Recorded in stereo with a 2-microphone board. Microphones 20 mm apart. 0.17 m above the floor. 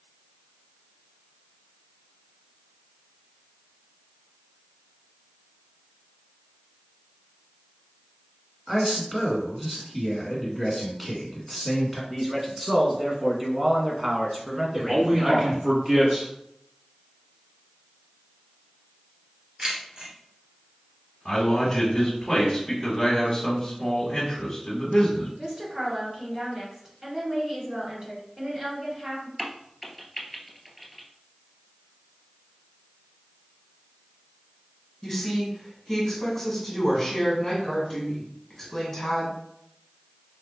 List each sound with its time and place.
8.7 s a man speaking: 5° right (ahead or behind), 1.3 m
12.1 s a man speaking: 20° right (ahead or behind), 1.4 m
14.7 s a man speaking: 35° right (ahead or behind), 1.8 m
19.6 s keys jangling: 50° right (ahead or behind), 1.4 m
21.2 s a man speaking: 20° left (ahead or behind), 1.0 m
25.4 s a woman speaking: 35° right (ahead or behind), 1.4 m
29.4 s a crack: centre (ahead or behind), 0.7 m
35.0 s a woman speaking: 20° left (ahead or behind), 1.6 m